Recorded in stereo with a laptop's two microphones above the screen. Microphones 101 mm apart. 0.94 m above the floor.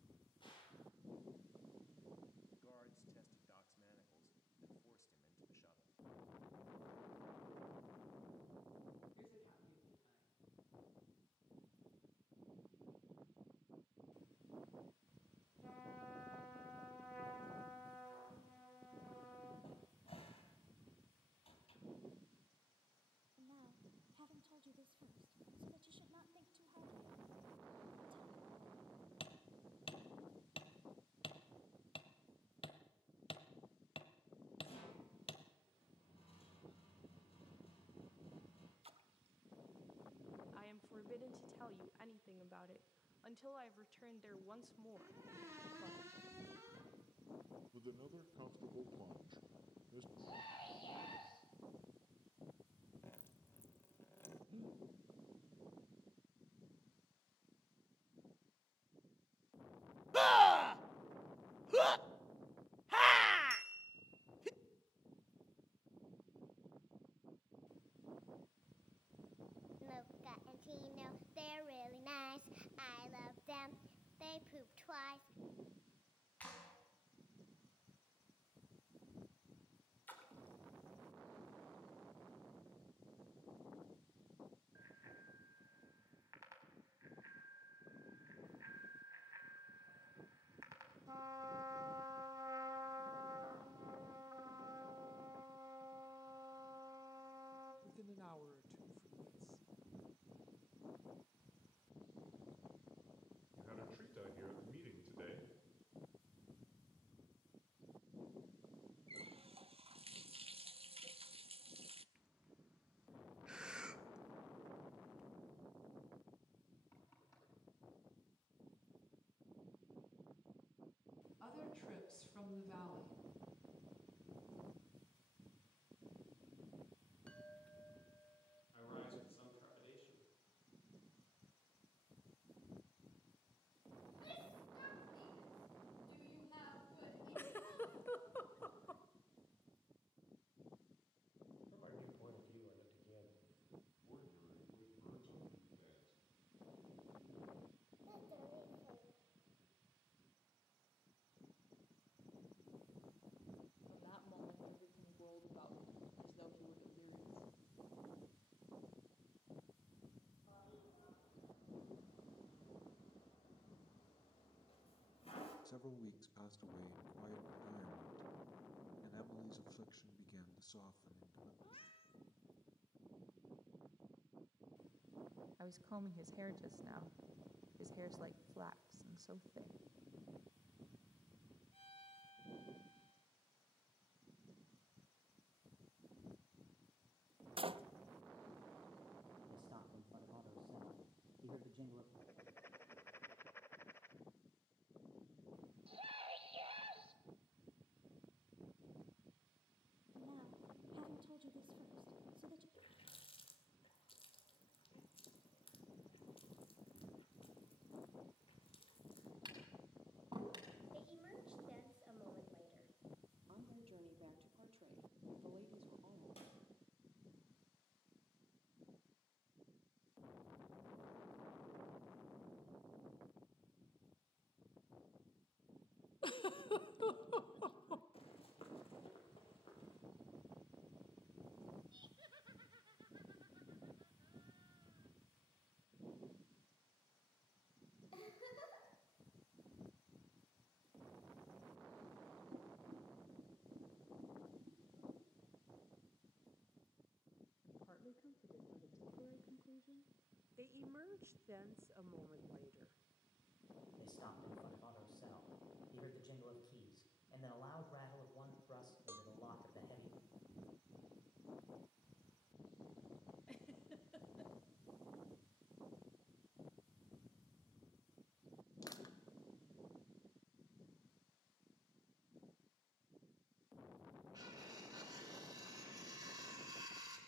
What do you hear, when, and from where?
0.4 s a gunshot: 55° left (ahead or behind), 9.5 m
2.5 s a man speaking: 30° left (ahead or behind), 1.8 m
9.2 s a man speaking: 65° left (ahead or behind), 9.5 m
15.6 s a trumpet: 15° left (ahead or behind), 9.5 m
19.6 s a cupboard door: 75° left (ahead or behind), 3 m
23.4 s a woman speaking: 55° right (ahead or behind), 1.4 m
29.2 s hammering: 65° left (ahead or behind), 1.3 m
34.6 s a rattle: 70° left (ahead or behind), 8.5 m
38.8 s a splash: 75° right (ahead or behind), 1.2 m
40.5 s a woman speaking: centre (ahead or behind), 0.7 m
45.0 s a squeak: 25° right (ahead or behind), 4.5 m
47.7 s a man speaking: 50° right (ahead or behind), 1.2 m
50.2 s a scream: 55° left (ahead or behind), 9.5 m
53.0 s dripping: 20° left (ahead or behind), 0.9 m
54.5 s breathing: 60° right (ahead or behind), 1.2 m
60.1 s a scream: 5° right (ahead or behind), 0.6 m
63.5 s a clink: 25° right (ahead or behind), 5 m
69.8 s singing: 10° right (ahead or behind), 0.5 m
76.4 s a clap: 15° left (ahead or behind), 7.5 m
80.1 s a splash: 20° left (ahead or behind), 4 m
84.8 s a bicycle bell: 30° right (ahead or behind), 5 m
91.1 s a trumpet: 35° right (ahead or behind), 2 m
97.8 s a woman speaking: centre (ahead or behind), 1.3 m
103.5 s a man speaking: 10° right (ahead or behind), 4.5 m
109.1 s a running tap: 75° right (ahead or behind), 0.7 m
112.2 s breathing: 10° right (ahead or behind), 0.9 m
116.9 s knocking: 30° left (ahead or behind), 6.5 m
121.4 s a woman speaking: 10° left (ahead or behind), 8.5 m
127.3 s a chime: 10° left (ahead or behind), 1.0 m
128.7 s a man speaking: 70° left (ahead or behind), 9 m
134.1 s a shout: 45° left (ahead or behind), 8.5 m
137.3 s a giggle: 20° left (ahead or behind), 0.9 m
141.7 s a man speaking: 65° left (ahead or behind), 4.5 m
144.0 s a man speaking: 55° left (ahead or behind), 8.5 m
148.1 s a child speaking: 30° right (ahead or behind), 3.5 m
153.9 s a woman speaking: 75° left (ahead or behind), 2 m
160.5 s a toilet flushing: 80° left, 4.5 m
165.7 s a man speaking: 40° left (ahead or behind), 1.3 m
171.6 s a cat meowing: 65° left (ahead or behind), 1.0 m
175.6 s a woman speaking: 40° right (ahead or behind), 0.6 m
181.7 s a violin: 75° left (ahead or behind), 2.5 m
187.6 s a door slam: 65° right (ahead or behind), 0.5 m
189.5 s a man speaking: 50° right (ahead or behind), 1.8 m
192.2 s writing: 25° left (ahead or behind), 0.8 m
195.9 s a scream: 70° right (ahead or behind), 1.0 m
200.2 s a woman speaking: 55° right (ahead or behind), 1.6 m
202.7 s a running tap: 65° left (ahead or behind), 2 m
209.4 s tapping: 45° right (ahead or behind), 7.5 m
210.9 s a woman speaking: 10° right (ahead or behind), 4.5 m
213.5 s a woman speaking: 75° right (ahead or behind), 2 m
216.4 s a snare drum: 85° left, 6 m
226.2 s a giggle: 60° left (ahead or behind), 0.6 m
228.1 s running footsteps: 75° left (ahead or behind), 3 m; by 230.0 s 65° left (ahead or behind), 5.5 m
231.9 s laughter: 45° right (ahead or behind), 1.4 m
238.1 s a giggle: 60° left (ahead or behind), 4 m
242.5 s tapping: 65° right (ahead or behind), 0.9 m
247.6 s a woman speaking: 30° left (ahead or behind), 1.5 m
250.6 s a woman speaking: 25° right (ahead or behind), 0.6 m
254.0 s a man speaking: 45° left (ahead or behind), 5.5 m
259.1 s a cowbell: 20° right (ahead or behind), 0.6 m
263.5 s a giggle: 5° left (ahead or behind), 2.5 m
268.8 s crushing: 40° left (ahead or behind), 2.0 m
274.3 s cutlery clinking: 40° right (ahead or behind), 7.5 m